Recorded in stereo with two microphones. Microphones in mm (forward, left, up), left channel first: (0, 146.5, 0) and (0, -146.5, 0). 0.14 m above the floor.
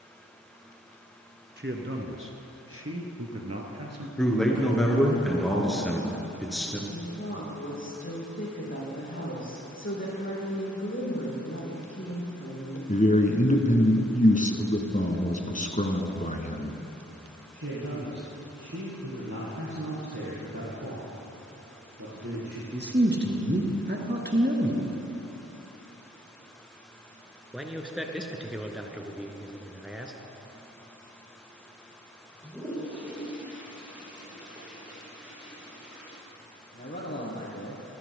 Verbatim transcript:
She had done this, she who could not pass it. Through late November and all December, it snowed. The fog was so thick about the house, so that hardly a glimmer of light came through. The very independent use of the thumb was prescribed by him. She had done this, she who could not pass an upstairs without a wall. What did she do? It seems to me that ought to know. When do you expect this particular doctor will be visited, I asked?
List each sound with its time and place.
1.6 s a man speaking: 35° right (ahead or behind), 1.3 m; by 4.1 s 60° right (ahead or behind), 2 m
4.2 s a man speaking: 5° left (ahead or behind), 2.5 m
6.9 s a woman speaking: 40° left (ahead or behind), 5.5 m
12.9 s a man speaking: 25° left (ahead or behind), 1.4 m
17.6 s a man speaking: 70° right (ahead or behind), 4 m
22.7 s a man speaking: 35° right (ahead or behind), 2.0 m
27.5 s a man speaking: 5° right (ahead or behind), 1.6 m
32.4 s a toilet flushing: 5° right (ahead or behind), 4.5 m
36.7 s a man speaking: 40° left (ahead or behind), 3.5 m